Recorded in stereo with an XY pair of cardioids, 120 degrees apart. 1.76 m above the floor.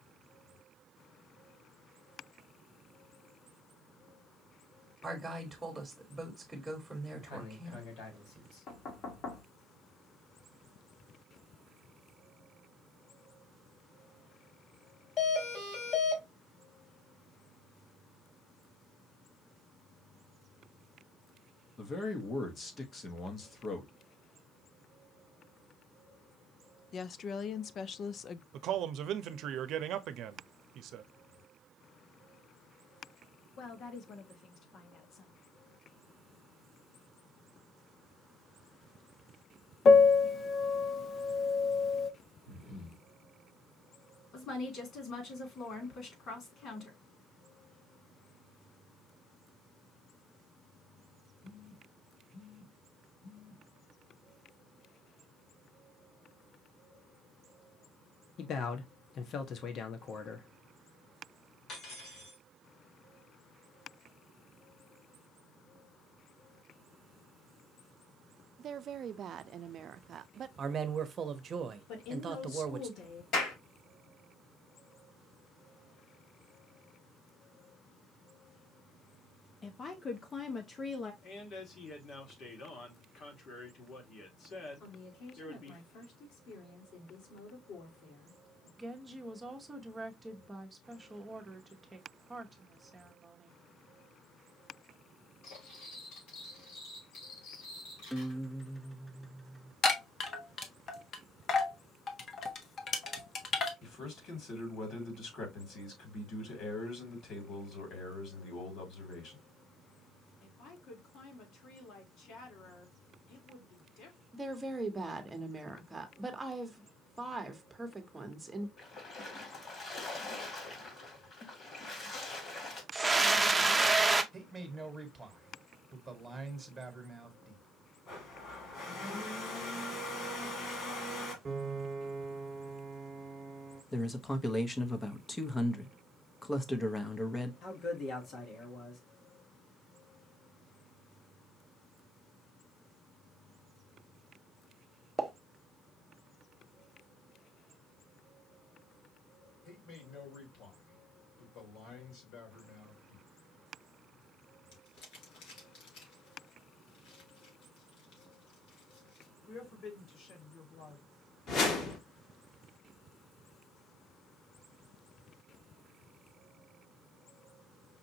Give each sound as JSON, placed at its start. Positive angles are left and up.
{"t": 5.0, "sound": "a woman speaking", "azimuth_deg": -10, "distance_m": 1.5}
{"t": 7.1, "sound": "a man speaking", "azimuth_deg": 65, "distance_m": 4.0}
{"t": 8.7, "sound": "knocking", "azimuth_deg": 60, "distance_m": 2.5}
{"t": 15.2, "sound": "a doorbell", "azimuth_deg": 45, "distance_m": 2.5}
{"t": 21.8, "sound": "a man speaking", "azimuth_deg": 35, "distance_m": 1.3}
{"t": 26.9, "sound": "a woman speaking", "azimuth_deg": 45, "distance_m": 0.5}
{"t": 28.5, "sound": "a man speaking", "azimuth_deg": -70, "distance_m": 0.7}
{"t": 33.6, "sound": "a woman speaking", "azimuth_deg": 50, "distance_m": 1.4}
{"t": 39.9, "sound": "a piano", "azimuth_deg": 45, "distance_m": 0.8}
{"t": 42.5, "sound": "breathing", "azimuth_deg": 45, "distance_m": 2.0}
{"t": 44.3, "sound": "a woman speaking", "azimuth_deg": 50, "distance_m": 2.5}
{"t": 51.4, "sound": "a phone buzzing", "azimuth_deg": 50, "distance_m": 2.5}
{"t": 58.4, "sound": "a man speaking", "azimuth_deg": 50, "distance_m": 1.0}
{"t": 61.7, "sound": "cutlery clinking", "azimuth_deg": 65, "distance_m": 3.0}
{"t": 68.6, "sound": "a woman speaking", "azimuth_deg": -55, "distance_m": 0.6}
{"t": 70.6, "sound": "a man speaking", "azimuth_deg": -45, "distance_m": 0.9}
{"t": 71.9, "sound": "a woman speaking", "azimuth_deg": 70, "distance_m": 2.5}
{"t": 73.3, "sound": "a clap", "azimuth_deg": 65, "distance_m": 3.5}
{"t": 79.6, "sound": "a woman speaking", "azimuth_deg": 30, "distance_m": 0.7}
{"t": 81.2, "sound": "a man speaking", "azimuth_deg": 45, "distance_m": 1.9}
{"t": 84.8, "sound": "a woman speaking", "azimuth_deg": 60, "distance_m": 2.5}
{"t": 88.8, "sound": "a woman speaking", "azimuth_deg": -20, "distance_m": 1.1}
{"t": 95.4, "sound": "cutlery clinking", "azimuth_deg": 70, "distance_m": 4.0}
{"t": 98.1, "sound": "a guitar", "azimuth_deg": 0, "distance_m": 0.6}
{"t": 99.8, "sound": "a chime", "azimuth_deg": 40, "distance_m": 1.2}
{"t": 103.8, "sound": "a man speaking", "azimuth_deg": 55, "distance_m": 3.0}
{"t": 110.4, "sound": "a woman speaking", "azimuth_deg": 65, "distance_m": 2.5}
{"t": 114.3, "sound": "a woman speaking", "azimuth_deg": -20, "distance_m": 1.3}
{"t": 118.8, "sound": "a splash", "azimuth_deg": 35, "distance_m": 2.0}
{"t": 122.9, "sound": "a scream", "azimuth_deg": -15, "distance_m": 1.0}
{"t": 124.3, "sound": "a man speaking", "azimuth_deg": -15, "distance_m": 1.6}
{"t": 128.1, "sound": "a blender", "azimuth_deg": 45, "distance_m": 2.5}
{"t": 131.4, "sound": "a piano", "azimuth_deg": -30, "distance_m": 1.6}
{"t": 133.9, "sound": "a man speaking", "azimuth_deg": 15, "distance_m": 1.0}
{"t": 137.6, "sound": "a man speaking", "azimuth_deg": 50, "distance_m": 1.7}
{"t": 145.2, "sound": "a pop", "azimuth_deg": -15, "distance_m": 0.7}
{"t": 149.7, "sound": "a man speaking", "azimuth_deg": 70, "distance_m": 4.0}
{"t": 154.7, "sound": "crumpling", "azimuth_deg": 60, "distance_m": 4.0}
{"t": 159.5, "sound": "a woman speaking", "azimuth_deg": 55, "distance_m": 2.5}
{"t": 161.5, "sound": "a whoosh", "azimuth_deg": 50, "distance_m": 2.0}